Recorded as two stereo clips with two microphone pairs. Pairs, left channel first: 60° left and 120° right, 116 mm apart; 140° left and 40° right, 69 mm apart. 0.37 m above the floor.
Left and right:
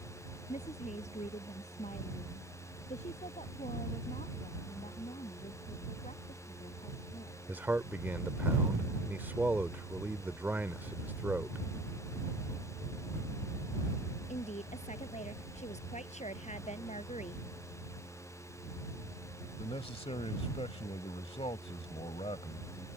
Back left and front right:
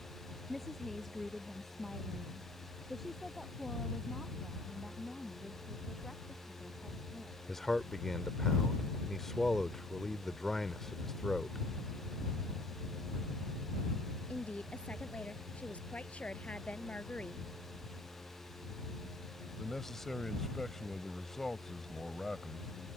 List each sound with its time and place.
0.5 s a woman speaking: 50° left
7.5 s a man speaking: 140° right
14.3 s a woman speaking: 70° left
19.6 s a man speaking: 55° left